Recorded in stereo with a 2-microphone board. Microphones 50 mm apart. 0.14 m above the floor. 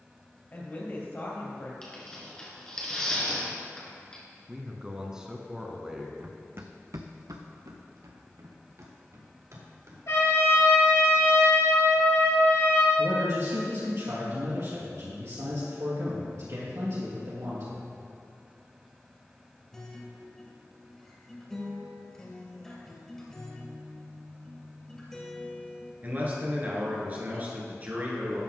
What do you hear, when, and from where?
0.5 s a woman speaking: 35° left (ahead or behind), 2.5 m
1.8 s tearing paper: 15° left (ahead or behind), 2 m
4.5 s a man speaking: 10° right (ahead or behind), 1.0 m
6.2 s running footsteps: 20° right (ahead or behind), 0.8 m; by 10.0 s 65° right (ahead or behind), 3.5 m
10.1 s a trumpet: 65° left (ahead or behind), 2.5 m
13.0 s a man speaking: 60° right (ahead or behind), 2.5 m
19.7 s a guitar: 10° left (ahead or behind), 1.9 m
26.0 s a man speaking: 35° right (ahead or behind), 2.5 m